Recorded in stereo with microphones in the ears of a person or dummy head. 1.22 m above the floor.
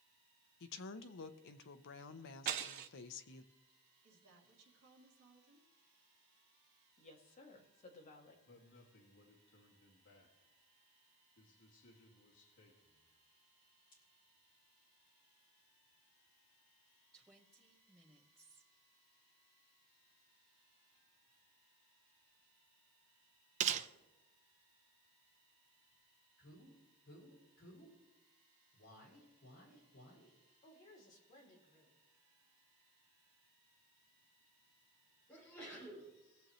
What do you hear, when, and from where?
0.6 s a woman speaking: 60° left (ahead or behind), 0.8 m
2.5 s breaking glass: 40° right (ahead or behind), 0.7 m
4.0 s a woman speaking: 65° right (ahead or behind), 3 m
7.0 s a woman speaking: 40° left (ahead or behind), 1.6 m
8.4 s a man speaking: 55° left (ahead or behind), 2 m
13.9 s a pop: 20° left (ahead or behind), 3 m
17.1 s a woman speaking: 5° right (ahead or behind), 1.4 m
23.6 s a gunshot: 40° right (ahead or behind), 0.9 m
26.4 s a man speaking: 50° left (ahead or behind), 6 m
30.6 s a woman speaking: 30° left (ahead or behind), 3 m
35.3 s a sneeze: 10° left (ahead or behind), 3.5 m